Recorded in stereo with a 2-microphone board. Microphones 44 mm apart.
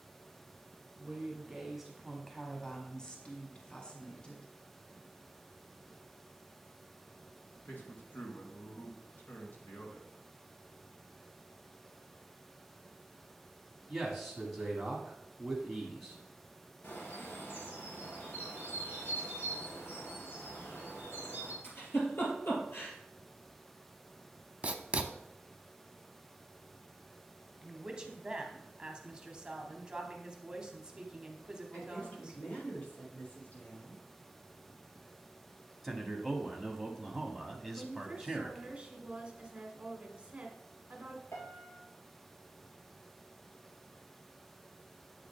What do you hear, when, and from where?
1.0 s a woman speaking: 10° right (ahead or behind), 1.6 m; by 4.5 s 25° left (ahead or behind), 2 m
7.7 s a man speaking: 55° left (ahead or behind), 1.9 m
13.9 s a man speaking: 5° left (ahead or behind), 1.3 m
16.8 s a bird: 75° left (ahead or behind), 2.5 m
21.6 s a giggle: 60° left (ahead or behind), 2.5 m
24.6 s writing: 30° right (ahead or behind), 0.5 m
27.6 s a woman speaking: 20° right (ahead or behind), 1.0 m
31.7 s a woman speaking: 45° left (ahead or behind), 3 m
35.8 s a man speaking: 5° left (ahead or behind), 1.0 m
37.8 s a woman speaking: 25° right (ahead or behind), 1.4 m
41.3 s a piano: 75° left (ahead or behind), 1.8 m